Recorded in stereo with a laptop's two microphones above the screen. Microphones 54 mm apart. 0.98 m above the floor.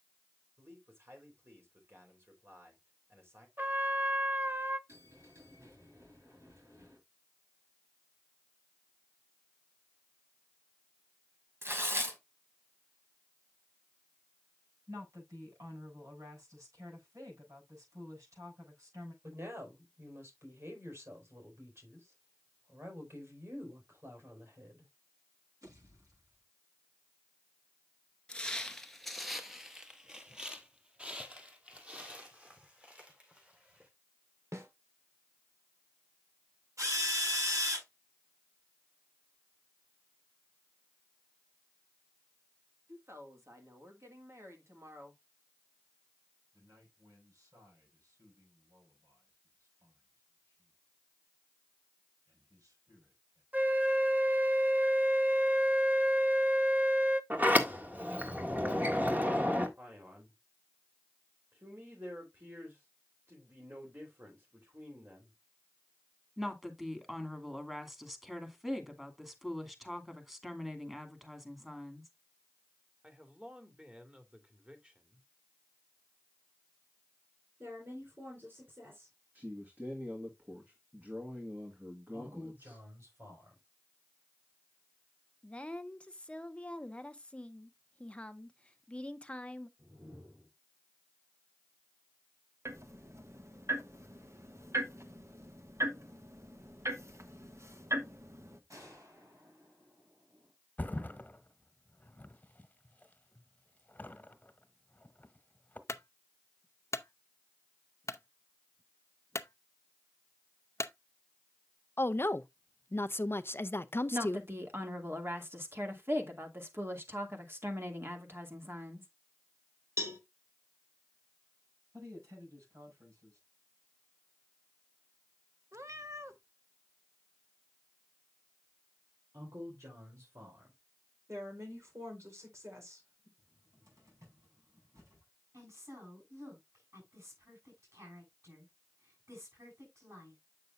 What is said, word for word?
Philippe was highly pleased with Ganem's reply, and assigned... Not that the Honorable Erastus cared a fig about this foolish talk of extermination. But now, you must behave yourselves, little beaches, or I will give you a clout on the head. Fellows I know are getting married tomorrow. The night wind sighed a soothing lullaby to the spine of her shield, and his spirit had... Ion, to me there appears to be no difference between them. Not that the Honorable Erastus cared a fig about this foolish talk of exterminating advertising signs. I have long been of the conviction. There are many forms of success. She was standing on the porch, drawing on her gauntlets. Uncle John's farm. Then to Sylvia let us sing, he hummed, beating time. Oh, no, not so much as that comes to... Not that the Honorable Erastus cared a fig about this foolish talk of exterminating advertising signs. But he attended his conferences. Uncle John's farm. There are many forms of success. And so, look at this perfect character, this perfect life.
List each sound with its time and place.
0.6 s a man speaking: 50° right (ahead or behind), 4 m
3.6 s a trumpet: 40° right (ahead or behind), 0.7 m
4.9 s a bell: 60° right (ahead or behind), 6.5 m
11.6 s tearing paper: 50° right (ahead or behind), 2.5 m
14.9 s a woman speaking: 80° right, 7.5 m
19.2 s a woman speaking: 65° right (ahead or behind), 5 m
25.6 s a pop: 85° right, 7.5 m
28.3 s footsteps: 15° left (ahead or behind), 0.9 m; by 33.9 s 25° right (ahead or behind), 3.5 m
34.5 s a snare drum: 60° right (ahead or behind), 1.6 m
36.8 s a drill: 85° right, 6.5 m
42.9 s a woman speaking: 55° right (ahead or behind), 1.8 m
46.5 s a man speaking: 85° right, 7.5 m
53.5 s a flute: 30° right (ahead or behind), 0.9 m
57.3 s a sliding door: 30° right (ahead or behind), 1.7 m
59.8 s a man speaking: 45° right (ahead or behind), 4 m
66.4 s a woman speaking: 5° right (ahead or behind), 2.5 m
73.0 s a man speaking: 20° right (ahead or behind), 2.5 m
77.6 s a woman speaking: 45° right (ahead or behind), 4 m
79.3 s a man speaking: 30° right (ahead or behind), 1.7 m
82.1 s a man speaking: 65° right (ahead or behind), 5.5 m
85.4 s a woman speaking: 20° left (ahead or behind), 0.7 m
89.8 s a whoosh: 65° right (ahead or behind), 3.5 m
92.7 s ticking: 55° right (ahead or behind), 1.0 m
98.7 s a gunshot: 85° right, 3.5 m
100.8 s a thud: 30° left (ahead or behind), 1.3 m
105.9 s a clunk: 60° left (ahead or behind), 0.6 m
112.0 s a woman speaking: 45° left (ahead or behind), 0.5 m
114.1 s a woman speaking: 45° right (ahead or behind), 2.5 m
120.0 s a cowbell: 55° right (ahead or behind), 1.2 m
121.9 s a man speaking: 80° right, 6.5 m
125.7 s a cat meowing: 60° right (ahead or behind), 0.7 m
129.3 s a man speaking: 65° right (ahead or behind), 3.5 m
131.3 s a woman speaking: 60° right (ahead or behind), 4 m
133.4 s a cupboard door: 70° right (ahead or behind), 6 m
135.5 s a woman speaking: 60° right (ahead or behind), 6.5 m